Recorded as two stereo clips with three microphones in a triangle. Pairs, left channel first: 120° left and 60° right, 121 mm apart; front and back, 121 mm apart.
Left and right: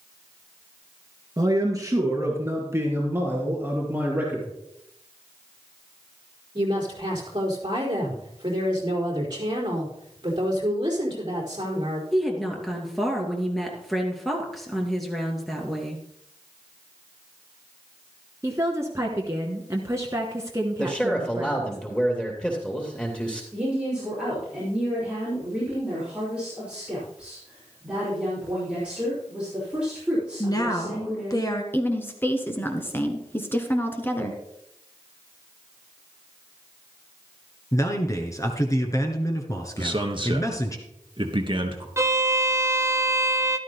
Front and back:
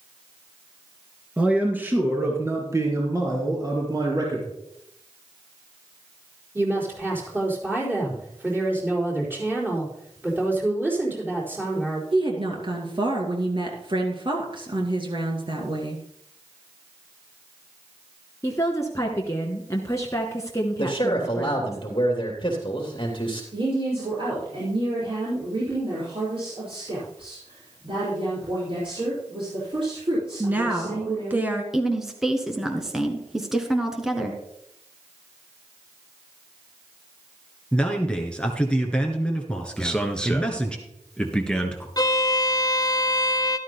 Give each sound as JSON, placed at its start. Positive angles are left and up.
{"t": 1.4, "sound": "a man speaking", "azimuth_deg": -105, "distance_m": 2.0}
{"t": 6.5, "sound": "a woman speaking", "azimuth_deg": -105, "distance_m": 4.5}
{"t": 12.1, "sound": "a woman speaking", "azimuth_deg": -150, "distance_m": 2.0}
{"t": 18.4, "sound": "a woman speaking", "azimuth_deg": -25, "distance_m": 1.2}
{"t": 20.8, "sound": "a man speaking", "azimuth_deg": 40, "distance_m": 3.0}
{"t": 23.5, "sound": "a woman speaking", "azimuth_deg": -140, "distance_m": 5.0}
{"t": 30.4, "sound": "a woman speaking", "azimuth_deg": 120, "distance_m": 1.6}
{"t": 31.7, "sound": "a woman speaking", "azimuth_deg": 100, "distance_m": 1.2}
{"t": 37.7, "sound": "a man speaking", "azimuth_deg": 75, "distance_m": 1.3}
{"t": 39.8, "sound": "a man speaking", "azimuth_deg": -80, "distance_m": 1.5}
{"t": 42.0, "sound": "a violin", "azimuth_deg": -15, "distance_m": 0.5}